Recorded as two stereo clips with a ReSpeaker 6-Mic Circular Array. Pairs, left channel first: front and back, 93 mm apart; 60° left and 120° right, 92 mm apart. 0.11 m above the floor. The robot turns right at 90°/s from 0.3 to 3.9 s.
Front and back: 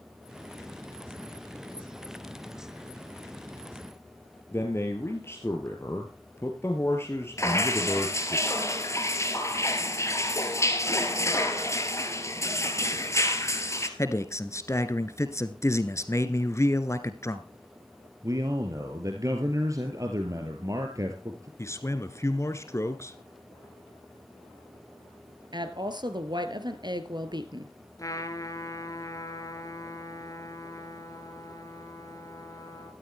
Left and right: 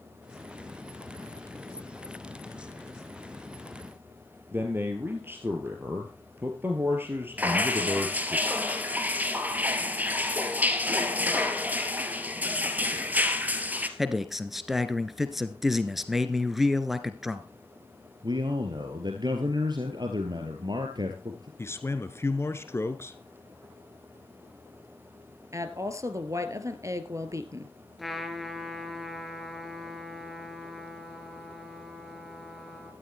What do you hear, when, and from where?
4.5 s a man speaking: 55° right, 2 m
7.4 s dripping: 50° right, 1.9 m
14.0 s a man speaking: 35° right, 1.4 m
18.2 s a man speaking: 135° right, 1.8 m
21.6 s a man speaking: 25° left, 1.4 m
25.5 s a woman speaking: 165° right, 2.0 m
28.0 s a trumpet: 30° right, 2.0 m